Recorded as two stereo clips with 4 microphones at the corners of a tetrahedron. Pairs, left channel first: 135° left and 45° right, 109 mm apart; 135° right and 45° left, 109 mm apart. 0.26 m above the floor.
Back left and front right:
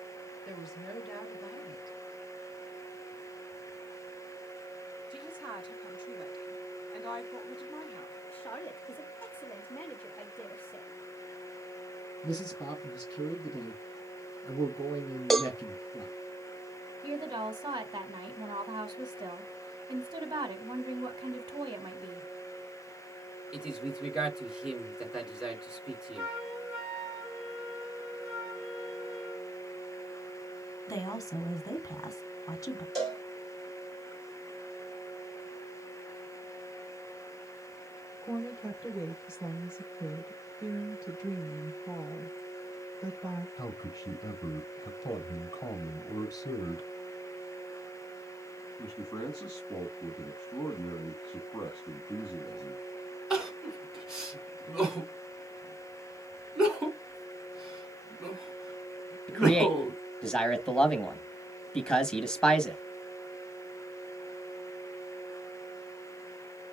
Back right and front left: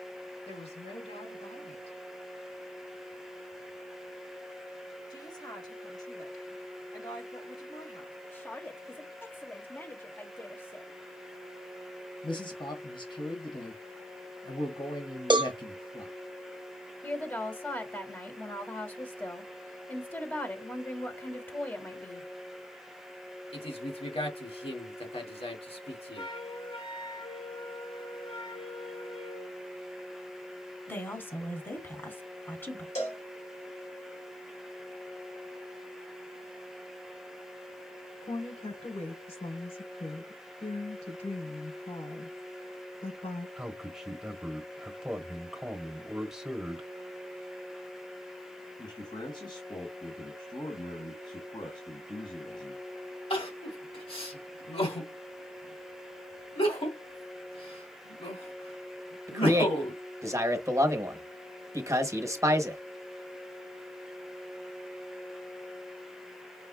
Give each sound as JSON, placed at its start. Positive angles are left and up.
{"t": 0.5, "sound": "a woman speaking", "azimuth_deg": -135, "distance_m": 3.0}
{"t": 5.1, "sound": "a woman speaking", "azimuth_deg": -115, "distance_m": 1.9}
{"t": 8.3, "sound": "a woman speaking", "azimuth_deg": -175, "distance_m": 1.0}
{"t": 12.2, "sound": "a man speaking", "azimuth_deg": -150, "distance_m": 1.8}
{"t": 15.3, "sound": "a cowbell", "azimuth_deg": 50, "distance_m": 0.7}
{"t": 17.0, "sound": "a woman speaking", "azimuth_deg": -70, "distance_m": 1.3}
{"t": 23.5, "sound": "a man speaking", "azimuth_deg": -125, "distance_m": 2.5}
{"t": 26.1, "sound": "a flute", "azimuth_deg": -115, "distance_m": 3.0}
{"t": 30.9, "sound": "a woman speaking", "azimuth_deg": 165, "distance_m": 1.6}
{"t": 33.0, "sound": "a cowbell", "azimuth_deg": -135, "distance_m": 4.0}
{"t": 38.2, "sound": "a woman speaking", "azimuth_deg": -125, "distance_m": 4.0}
{"t": 43.6, "sound": "a man speaking", "azimuth_deg": 125, "distance_m": 1.4}
{"t": 48.8, "sound": "a man speaking", "azimuth_deg": -155, "distance_m": 2.0}
{"t": 53.3, "sound": "crying", "azimuth_deg": -130, "distance_m": 3.0}
{"t": 59.3, "sound": "a man speaking", "azimuth_deg": 60, "distance_m": 1.0}